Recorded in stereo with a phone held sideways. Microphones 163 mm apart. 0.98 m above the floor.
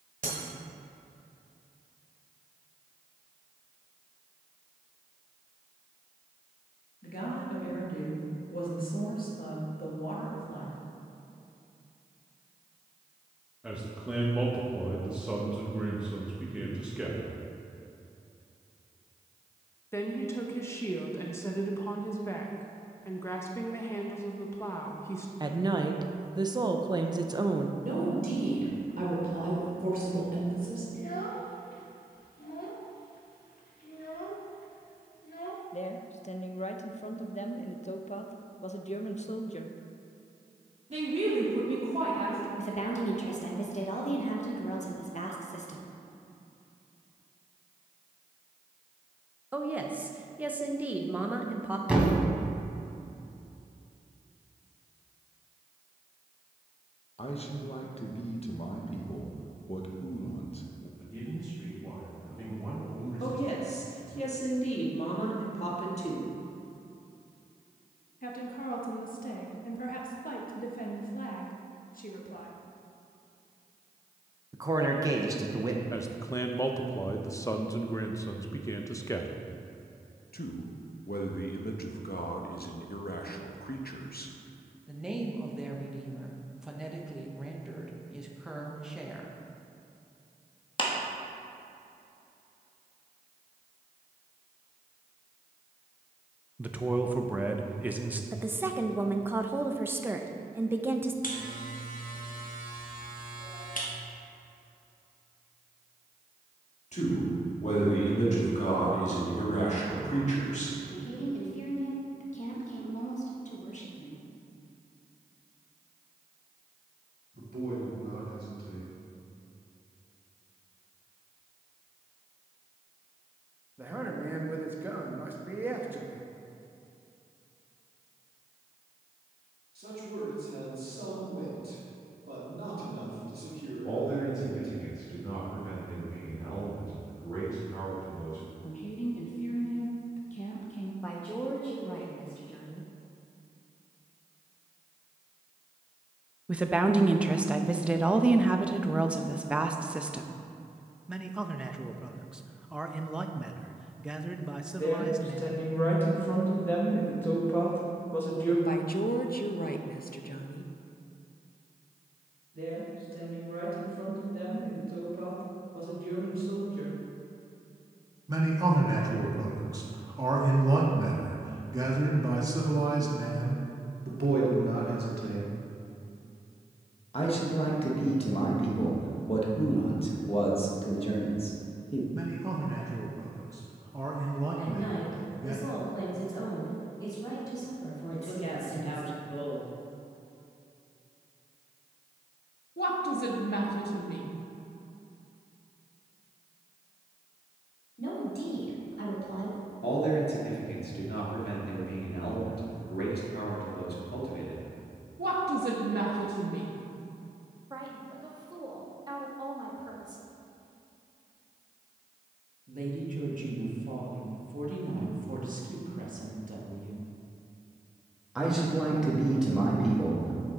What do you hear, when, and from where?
0.2 s breaking glass: 55° right (ahead or behind), 1.5 m
7.0 s a woman speaking: 60° left (ahead or behind), 1.7 m
13.6 s a man speaking: 5° right (ahead or behind), 1.0 m
19.9 s a woman speaking: 15° left (ahead or behind), 0.7 m
25.4 s a woman speaking: 25° right (ahead or behind), 0.5 m
27.8 s a woman speaking: 65° right (ahead or behind), 2.5 m
30.9 s a child speaking: 65° left (ahead or behind), 1.3 m
35.7 s a woman speaking: 45° left (ahead or behind), 0.5 m
40.9 s a woman speaking: 40° right (ahead or behind), 2.0 m
42.6 s a woman speaking: 45° left (ahead or behind), 0.9 m
49.5 s a woman speaking: 10° right (ahead or behind), 0.6 m
51.9 s a thud: 5° right (ahead or behind), 1.4 m
57.2 s a man speaking: 40° left (ahead or behind), 0.8 m
61.0 s a man speaking: 5° right (ahead or behind), 2 m
63.2 s a woman speaking: 45° left (ahead or behind), 1.4 m
68.2 s a woman speaking: 60° left (ahead or behind), 1.0 m
74.5 s a man speaking: 20° right (ahead or behind), 0.8 m
75.9 s a man speaking: 20° left (ahead or behind), 0.6 m
80.3 s a man speaking: 70° left (ahead or behind), 0.7 m
84.9 s a woman speaking: 5° right (ahead or behind), 1.0 m
90.8 s a clap: 30° left (ahead or behind), 1.1 m
96.6 s a man speaking: 10° right (ahead or behind), 0.6 m
98.3 s a woman speaking: 15° right (ahead or behind), 0.5 m
101.2 s a buzzer: 55° left (ahead or behind), 1.0 m
106.9 s a man speaking: 45° left (ahead or behind), 2 m
110.9 s a woman speaking: 50° left (ahead or behind), 1.4 m
117.3 s a man speaking: 80° right, 2.5 m
123.8 s a man speaking: 10° right (ahead or behind), 0.9 m
129.8 s a man speaking: 75° right (ahead or behind), 2.5 m
133.8 s a man speaking: 20° left (ahead or behind), 2.5 m
138.6 s a woman speaking: 45° left (ahead or behind), 0.8 m
141.0 s a woman speaking: 10° left (ahead or behind), 0.9 m
146.5 s a woman speaking: 5° right (ahead or behind), 0.5 m
151.1 s a man speaking: 5° right (ahead or behind), 0.5 m
154.8 s a woman speaking: 15° left (ahead or behind), 1.2 m
158.7 s a woman speaking: 65° left (ahead or behind), 0.6 m
162.5 s a woman speaking: 65° right (ahead or behind), 2.5 m
168.3 s a man speaking: 25° right (ahead or behind), 1.3 m
174.0 s a man speaking: 80° right, 1.9 m
177.1 s a man speaking: 35° left (ahead or behind), 1.3 m
182.1 s a man speaking: 20° right (ahead or behind), 0.7 m
184.6 s a woman speaking: 20° left (ahead or behind), 2.5 m
188.1 s a man speaking: 40° left (ahead or behind), 1.4 m
192.8 s a woman speaking: 80° left, 1.1 m
198.0 s a woman speaking: 75° left (ahead or behind), 2 m
199.8 s a man speaking: 80° left, 1.8 m
205.2 s a woman speaking: 80° right, 0.9 m
207.7 s a woman speaking: 25° right (ahead or behind), 1.3 m
212.7 s a woman speaking: 55° right (ahead or behind), 1.5 m
218.3 s a man speaking: centre (ahead or behind), 1.4 m